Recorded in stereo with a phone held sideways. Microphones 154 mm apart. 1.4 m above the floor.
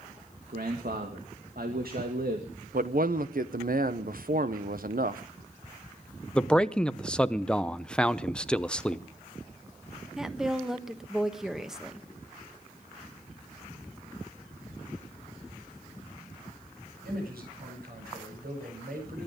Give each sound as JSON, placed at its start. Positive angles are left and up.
{"t": 0.5, "sound": "a man speaking", "side_deg": -75, "distance_m": 2.0}
{"t": 2.7, "sound": "a man speaking", "side_deg": -70, "distance_m": 1.1}
{"t": 6.3, "sound": "a man speaking", "side_deg": 5, "distance_m": 0.8}
{"t": 10.2, "sound": "a woman speaking", "side_deg": -5, "distance_m": 1.2}
{"t": 17.1, "sound": "a man speaking", "side_deg": -80, "distance_m": 8.0}